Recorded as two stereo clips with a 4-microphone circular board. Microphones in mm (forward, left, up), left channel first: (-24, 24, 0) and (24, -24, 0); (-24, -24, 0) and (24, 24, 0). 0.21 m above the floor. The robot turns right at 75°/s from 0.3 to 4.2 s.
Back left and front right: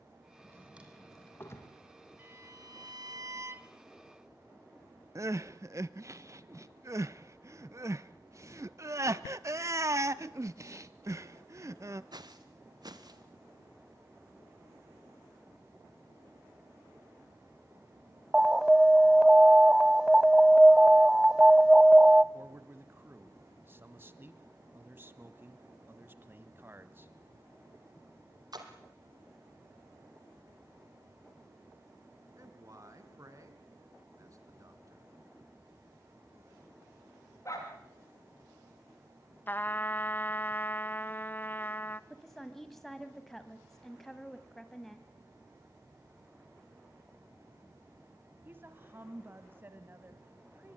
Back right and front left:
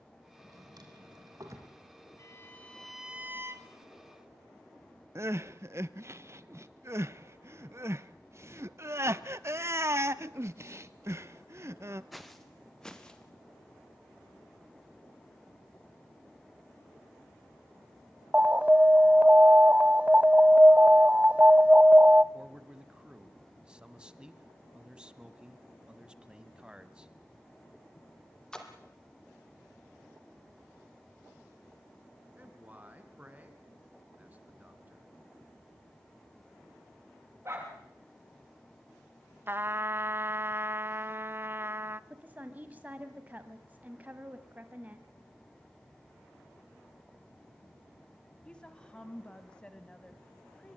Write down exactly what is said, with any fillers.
Forward were the crew, some asleep, others smoking, others playing cards. And why, pray? Asked the doctor. Put this on each side of the cutlets and cover with crepinet. He's a humbug, said another. Pray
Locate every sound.
0.4 s a drawer: 5° left, 3.5 m; by 1.7 s 100° left, 3.5 m
2.2 s a violin: 100° right, 1.4 m; by 3.7 s 15° left, 1.4 m
5.2 s crying: straight ahead, 0.7 m
12.1 s footsteps: 45° right, 1.5 m; by 13.3 s 60° right, 2 m
18.3 s an alarm: 25° left, 0.6 m
22.3 s a man speaking: 20° right, 1.2 m
28.5 s a splash: 55° right, 3 m
32.4 s a man speaking: 15° right, 3 m
37.5 s a dog barking: 95° left, 9.5 m
39.5 s a trumpet: 85° left, 0.5 m
42.1 s a woman speaking: 55° left, 1.3 m
48.5 s a woman speaking: 70° right, 1.2 m